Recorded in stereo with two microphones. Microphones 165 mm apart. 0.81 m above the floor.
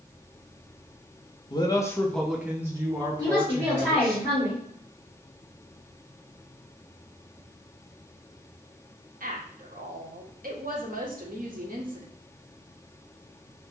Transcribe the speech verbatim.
Let us Republicans do our part. You must be real tired and hungry. After all, it was a most amusing incident.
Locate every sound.
1.5 s a man speaking: 30° left (ahead or behind), 0.6 m; by 4.2 s 35° right (ahead or behind), 1.3 m
3.2 s a woman speaking: 10° left (ahead or behind), 2 m
9.2 s a woman speaking: 55° right (ahead or behind), 1.1 m